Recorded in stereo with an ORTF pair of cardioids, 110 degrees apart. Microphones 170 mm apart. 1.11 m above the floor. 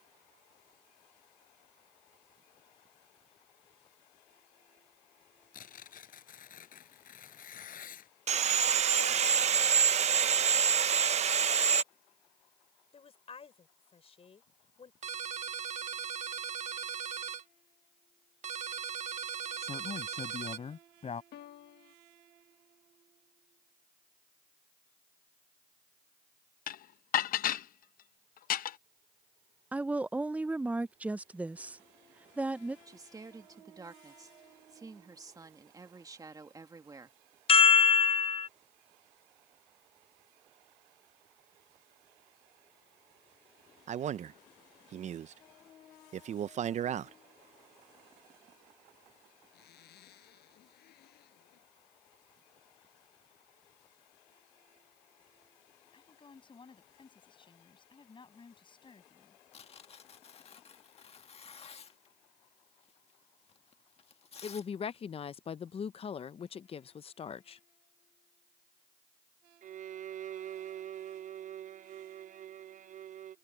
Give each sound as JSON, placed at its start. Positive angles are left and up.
{"t": 5.5, "sound": "tearing paper", "azimuth_deg": 50}
{"t": 8.3, "sound": "sawing", "azimuth_deg": -40}
{"t": 12.9, "sound": "a woman speaking", "azimuth_deg": 35}
{"t": 15.0, "sound": "a ringtone", "azimuth_deg": -45}
{"t": 19.6, "sound": "a man speaking", "azimuth_deg": 35}
{"t": 21.3, "sound": "a piano", "azimuth_deg": 70}
{"t": 26.7, "sound": "dishes clattering", "azimuth_deg": 55}
{"t": 29.7, "sound": "a woman speaking", "azimuth_deg": -10}
{"t": 32.9, "sound": "a woman speaking", "azimuth_deg": -20}
{"t": 37.5, "sound": "a chime", "azimuth_deg": 35}
{"t": 43.9, "sound": "a man speaking", "azimuth_deg": -45}
{"t": 49.5, "sound": "a zipper", "azimuth_deg": 65}
{"t": 55.9, "sound": "a woman speaking", "azimuth_deg": 30}
{"t": 59.5, "sound": "tearing paper", "azimuth_deg": 35}
{"t": 64.4, "sound": "a woman speaking", "azimuth_deg": 35}
{"t": 69.6, "sound": "a violin", "azimuth_deg": -45}